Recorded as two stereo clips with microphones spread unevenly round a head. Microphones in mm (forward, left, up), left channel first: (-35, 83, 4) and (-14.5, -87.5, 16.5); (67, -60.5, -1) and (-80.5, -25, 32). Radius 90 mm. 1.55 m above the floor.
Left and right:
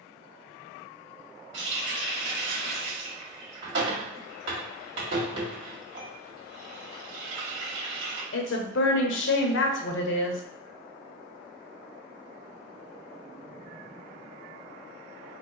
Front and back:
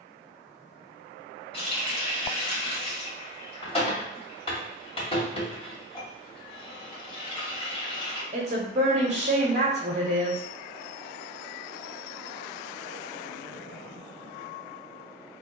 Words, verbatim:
It's a burning shame, that's what it is.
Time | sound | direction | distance
1.5 | a running tap | 65° right | 1.9 m
8.3 | a woman speaking | 115° left | 0.9 m